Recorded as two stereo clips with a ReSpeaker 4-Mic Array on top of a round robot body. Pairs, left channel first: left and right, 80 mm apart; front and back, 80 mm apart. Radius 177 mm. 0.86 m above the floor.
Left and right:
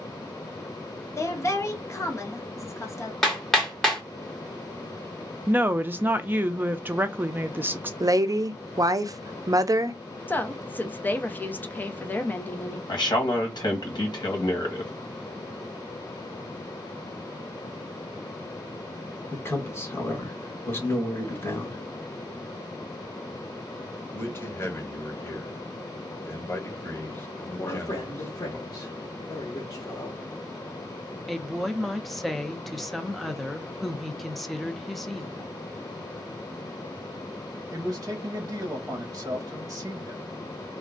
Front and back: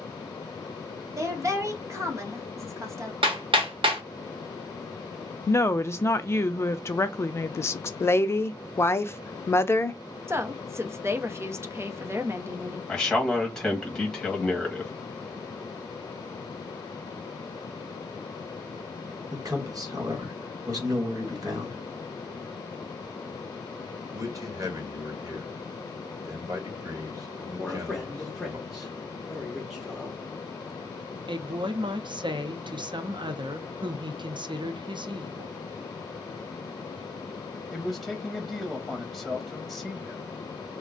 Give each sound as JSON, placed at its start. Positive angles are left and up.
{"t": 1.2, "sound": "a woman speaking", "azimuth_deg": 135, "distance_m": 1.2}
{"t": 3.2, "sound": "hammering", "azimuth_deg": 175, "distance_m": 0.8}
{"t": 5.5, "sound": "a woman speaking", "azimuth_deg": -40, "distance_m": 0.5}
{"t": 8.0, "sound": "a woman speaking", "azimuth_deg": -55, "distance_m": 0.5}
{"t": 10.3, "sound": "a woman speaking", "azimuth_deg": 145, "distance_m": 0.8}
{"t": 12.9, "sound": "a man speaking", "azimuth_deg": 80, "distance_m": 1.6}
{"t": 19.3, "sound": "a man speaking", "azimuth_deg": 145, "distance_m": 1.7}
{"t": 24.1, "sound": "a man speaking", "azimuth_deg": 140, "distance_m": 1.7}
{"t": 27.6, "sound": "a man speaking", "azimuth_deg": 90, "distance_m": 1.3}
{"t": 31.3, "sound": "a woman speaking", "azimuth_deg": 180, "distance_m": 0.6}
{"t": 37.7, "sound": "a man speaking", "azimuth_deg": -95, "distance_m": 1.0}